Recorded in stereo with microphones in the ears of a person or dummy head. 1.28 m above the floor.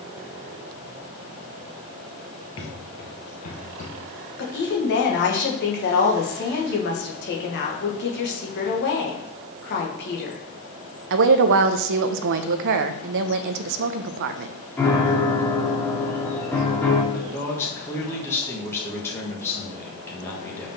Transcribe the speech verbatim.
But even then, I should think that all the sand you must have taken out would give your secret away, cried Peter. I waited a while to see what was going to occur, and then went into the smoking compartment. The dogs clearly distinguished the return of Sunday and not be dead.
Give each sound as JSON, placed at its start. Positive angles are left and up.
{"t": 2.6, "sound": "footsteps", "side_deg": 35, "distance_m": 1.8}
{"t": 4.4, "sound": "a woman speaking", "side_deg": 55, "distance_m": 1.6}
{"t": 11.1, "sound": "a woman speaking", "side_deg": -60, "distance_m": 0.6}
{"t": 14.8, "sound": "a piano", "side_deg": 15, "distance_m": 1.3}
{"t": 17.1, "sound": "a man speaking", "side_deg": 10, "distance_m": 1.3}